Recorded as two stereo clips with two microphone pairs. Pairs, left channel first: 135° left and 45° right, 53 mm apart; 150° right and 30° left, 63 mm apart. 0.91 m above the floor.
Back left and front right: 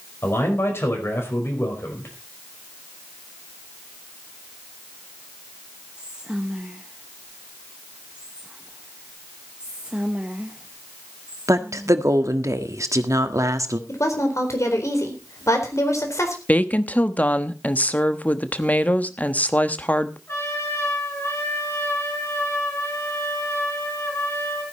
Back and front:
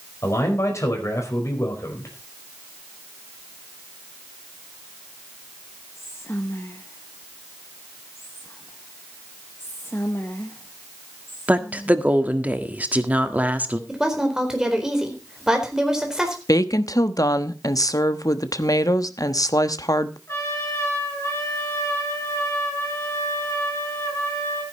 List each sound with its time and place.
0.2 s a man speaking: 175° left, 5 m
6.0 s whispering: 110° right, 1.2 m
11.5 s a woman speaking: 35° right, 1.6 m
13.9 s a woman speaking: 110° left, 4 m
16.5 s a woman speaking: 165° right, 1.0 m
20.3 s a trumpet: 170° left, 8 m